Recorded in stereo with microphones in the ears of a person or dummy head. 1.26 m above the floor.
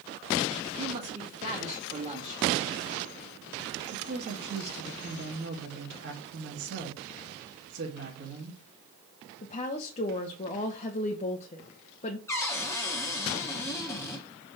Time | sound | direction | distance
0.8 | a man speaking | 25° right (ahead or behind) | 1.4 m
3.9 | a woman speaking | 65° right (ahead or behind) | 2.0 m
9.4 | a woman speaking | 35° left (ahead or behind) | 0.7 m
12.3 | a cupboard door | 15° left (ahead or behind) | 1.2 m